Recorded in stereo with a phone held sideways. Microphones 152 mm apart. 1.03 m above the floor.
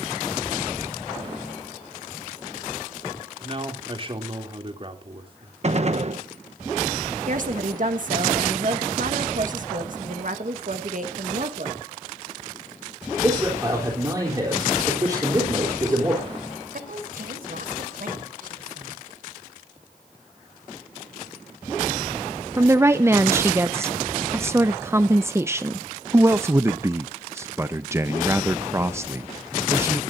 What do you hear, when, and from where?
3.4 s a man speaking: 35° right (ahead or behind), 3 m
5.6 s a gunshot: 45° right (ahead or behind), 0.9 m
7.3 s a woman speaking: 60° right (ahead or behind), 1.4 m
13.2 s a man speaking: 25° right (ahead or behind), 3.5 m
16.7 s a woman speaking: 70° right (ahead or behind), 3.5 m
22.6 s a woman speaking: 15° right (ahead or behind), 0.6 m
26.1 s a man speaking: 15° right (ahead or behind), 0.5 m